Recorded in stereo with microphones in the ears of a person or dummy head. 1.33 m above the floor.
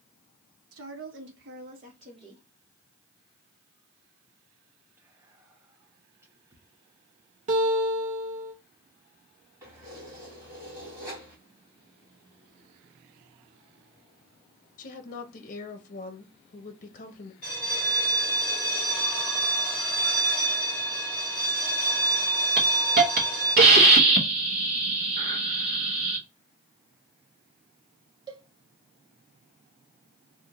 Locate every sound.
0.7 s a woman speaking: 70° right (ahead or behind), 1.1 m; by 2.4 s 25° right (ahead or behind), 1.2 m
5.0 s whispering: 15° right (ahead or behind), 0.9 m
7.5 s a guitar: 45° right (ahead or behind), 1.0 m
9.6 s keys jangling: 20° right (ahead or behind), 1.7 m
14.8 s a woman speaking: 45° left (ahead or behind), 0.6 m
17.4 s a bell: 5° left (ahead or behind), 1.7 m
22.6 s a hiss: 50° right (ahead or behind), 0.9 m
28.3 s a cowbell: 20° right (ahead or behind), 0.6 m